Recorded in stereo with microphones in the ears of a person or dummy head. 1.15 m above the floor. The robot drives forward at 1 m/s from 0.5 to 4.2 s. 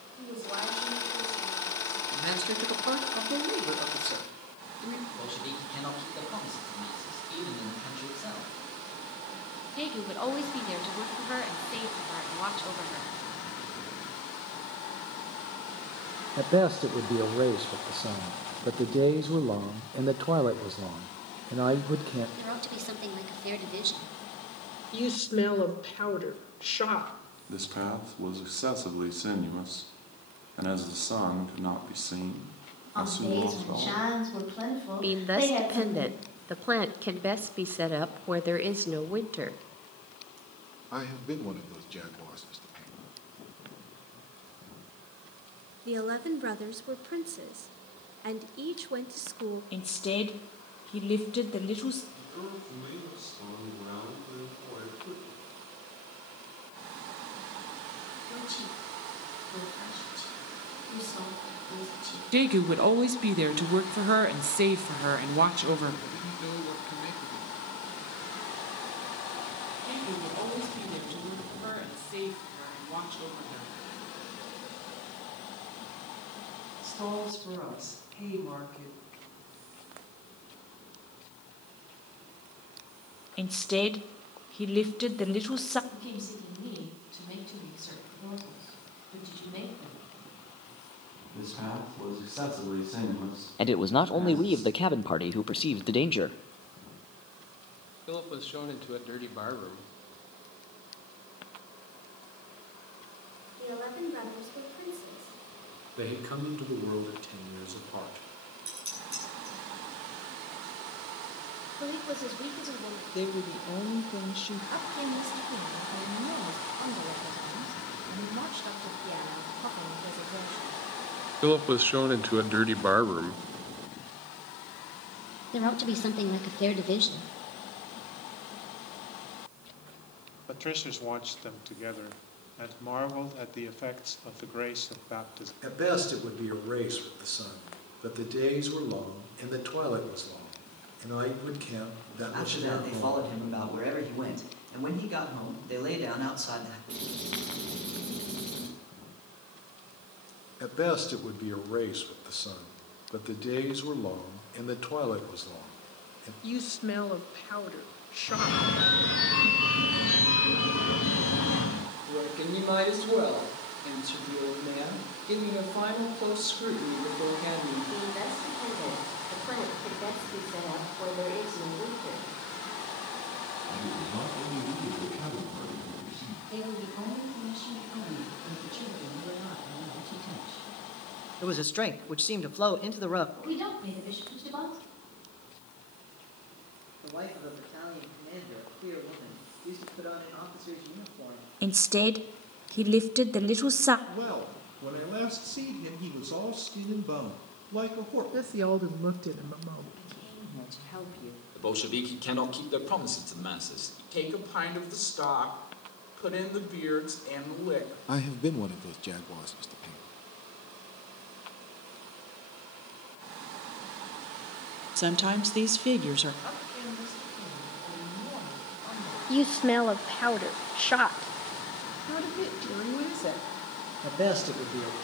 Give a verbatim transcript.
He was lying. The magistrate took a part of the labor of the servant. The Bolsheviki cannot keep their promises to Nazis, even in the country itself. Hegu would always be there to work for her and save for her and watch over her. At best, it would be a race with the sun, but the days were long and the twilight was long, and I would camp. There ought to be something like a fair division. You smell of powder, shot. This path was excessively sinuous, and as the sun could not be seen, on days when shines were plentiful, being thus dependent, the plant can best be set up where there is no winter. I have been one of those jaguars, Mister Payne. The eleven brothers were princes, and each went to school. Instead, he lifted the little Daegu would always be there to work for her and save for her and watch over her. I didn't know what to make of it. Daegu would always be there to work for her and save for her and watch over her. Stalls for us, Haymarket. Instead, he lifted the little son. Came seeking me to make to me certain proposals. But did you make them? This path was excessively sinuous. And it was not only we of the cabin party who perceived the danger. Philip was shown into a dirty barroom. The eleven brothers were princes. They had come into the world at ten years apart. Philippe was as weak as a woman. They were the only things she... Up came Mister Piano with an enormous bundle of husbands, and he marched up to the piano, puffing with his exertions. Philip was shown into a dirty barroom. There ought to be something like a fair division. Patricius watched them together and marveled at the effects of the grace of baptism. At best, it would be a race with the sun, but the days were long and the twilight was long, and I would camp that much. After that, they followed him about wherever he went, and when he got home, they lay down outside the house. At best, it would be a race with the sun, but the days were long and the twilight was long. And you smell of powder, shot. Reckon you might as well, answered the old man, giving a final close scrutiny before handing me. Being thus dependent, the plant could best be set up where there is no winter. And it was not only we of the cabin party who received. They were the only commission only, and the children were not allowed to touch. There was a strength which seemed to flow into the rough. We don't pay the bishop, Mister Bond. The wife of a battalion commander, a queer woman, used to put on an officer's uniform. Instead, he lifted the little son. Well, when I last seen him, he was all skin and bone, like a horse. Bessie Alden looked at him a moment. I came here to help you. The Bolsheviki cannot keep their promises to the masses. Take a pint of the stock, put in the beards and the liquor. I have been one of those jaguars, Mister Payne. Sometimes these figures are... You smell of powder, shot. Not a bit, Jerry. What is it? At best, it would be a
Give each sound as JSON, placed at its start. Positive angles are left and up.
{"t": 0.2, "sound": "a woman speaking", "side_deg": -30, "distance_m": 5.0}
{"t": 2.1, "sound": "a man speaking", "side_deg": -75, "distance_m": 1.8}
{"t": 5.1, "sound": "a man speaking", "side_deg": -10, "distance_m": 5.0}
{"t": 9.8, "sound": "a woman speaking", "side_deg": 0, "distance_m": 2.0}
{"t": 16.4, "sound": "a man speaking", "side_deg": -35, "distance_m": 0.5}
{"t": 22.4, "sound": "a woman speaking", "side_deg": -45, "distance_m": 2.0}
{"t": 24.9, "sound": "a woman speaking", "side_deg": 40, "distance_m": 1.5}
{"t": 27.5, "sound": "a man speaking", "side_deg": -60, "distance_m": 1.8}
{"t": 33.0, "sound": "a woman speaking", "side_deg": -25, "distance_m": 6.5}
{"t": 35.0, "sound": "a woman speaking", "side_deg": -5, "distance_m": 1.0}
{"t": 40.9, "sound": "a man speaking", "side_deg": -5, "distance_m": 1.8}
{"t": 45.9, "sound": "a woman speaking", "side_deg": -50, "distance_m": 0.7}
{"t": 49.7, "sound": "a woman speaking", "side_deg": 25, "distance_m": 1.6}
{"t": 52.1, "sound": "a man speaking", "side_deg": -35, "distance_m": 4.5}
{"t": 58.3, "sound": "a woman speaking", "side_deg": -55, "distance_m": 10.0}
{"t": 62.3, "sound": "a woman speaking", "side_deg": -60, "distance_m": 0.7}
{"t": 66.0, "sound": "a man speaking", "side_deg": 65, "distance_m": 1.4}
{"t": 69.8, "sound": "a woman speaking", "side_deg": -55, "distance_m": 4.0}
{"t": 76.8, "sound": "a woman speaking", "side_deg": -15, "distance_m": 7.5}
{"t": 83.4, "sound": "a woman speaking", "side_deg": -5, "distance_m": 1.0}
{"t": 85.9, "sound": "a woman speaking", "side_deg": -25, "distance_m": 8.5}
{"t": 91.3, "sound": "a man speaking", "side_deg": -15, "distance_m": 6.0}
{"t": 93.6, "sound": "a man speaking", "side_deg": 20, "distance_m": 0.5}
{"t": 98.1, "sound": "a man speaking", "side_deg": 25, "distance_m": 1.7}
{"t": 103.6, "sound": "a woman speaking", "side_deg": -60, "distance_m": 4.5}
{"t": 106.0, "sound": "a man speaking", "side_deg": -80, "distance_m": 2.5}
{"t": 108.7, "sound": "dishes clattering", "side_deg": -35, "distance_m": 8.0}
{"t": 111.8, "sound": "a woman speaking", "side_deg": -25, "distance_m": 2.5}
{"t": 113.1, "sound": "a woman speaking", "side_deg": 35, "distance_m": 1.1}
{"t": 114.7, "sound": "a woman speaking", "side_deg": -60, "distance_m": 1.9}
{"t": 121.4, "sound": "a man speaking", "side_deg": -5, "distance_m": 0.5}
{"t": 125.5, "sound": "a woman speaking", "side_deg": 50, "distance_m": 0.9}
{"t": 130.5, "sound": "a man speaking", "side_deg": 40, "distance_m": 1.3}
{"t": 135.6, "sound": "a man speaking", "side_deg": -80, "distance_m": 3.0}
{"t": 142.3, "sound": "a man speaking", "side_deg": -70, "distance_m": 5.0}
{"t": 146.9, "sound": "writing", "side_deg": -45, "distance_m": 2.5}
{"t": 150.6, "sound": "a man speaking", "side_deg": 25, "distance_m": 1.5}
{"t": 156.4, "sound": "a woman speaking", "side_deg": 65, "distance_m": 1.4}
{"t": 158.3, "sound": "a phone ringing", "side_deg": 75, "distance_m": 0.9}
{"t": 162.1, "sound": "a woman speaking", "side_deg": -55, "distance_m": 3.0}
{"t": 167.9, "sound": "a woman speaking", "side_deg": -5, "distance_m": 3.5}
{"t": 173.7, "sound": "a man speaking", "side_deg": -30, "distance_m": 6.5}
{"t": 176.5, "sound": "a woman speaking", "side_deg": -45, "distance_m": 9.0}
{"t": 181.4, "sound": "a man speaking", "side_deg": 10, "distance_m": 0.9}
{"t": 183.4, "sound": "a woman speaking", "side_deg": -20, "distance_m": 9.0}
{"t": 187.0, "sound": "a man speaking", "side_deg": -80, "distance_m": 3.0}
{"t": 191.6, "sound": "a woman speaking", "side_deg": -10, "distance_m": 0.6}
{"t": 194.1, "sound": "a man speaking", "side_deg": -75, "distance_m": 1.6}
{"t": 198.3, "sound": "a woman speaking", "side_deg": -65, "distance_m": 0.6}
{"t": 200.0, "sound": "a woman speaking", "side_deg": 40, "distance_m": 3.0}
{"t": 201.6, "sound": "a man speaking", "side_deg": 75, "distance_m": 2.5}
{"t": 204.1, "sound": "a woman speaking", "side_deg": 70, "distance_m": 3.0}
{"t": 208.1, "sound": "a man speaking", "side_deg": 25, "distance_m": 0.6}
{"t": 215.0, "sound": "a woman speaking", "side_deg": -30, "distance_m": 0.7}
{"t": 216.4, "sound": "a woman speaking", "side_deg": 0, "distance_m": 4.5}
{"t": 219.3, "sound": "a woman speaking", "side_deg": 0, "distance_m": 0.6}
{"t": 222.1, "sound": "a woman speaking", "side_deg": 30, "distance_m": 2.0}
{"t": 224.0, "sound": "a man speaking", "side_deg": -30, "distance_m": 1.8}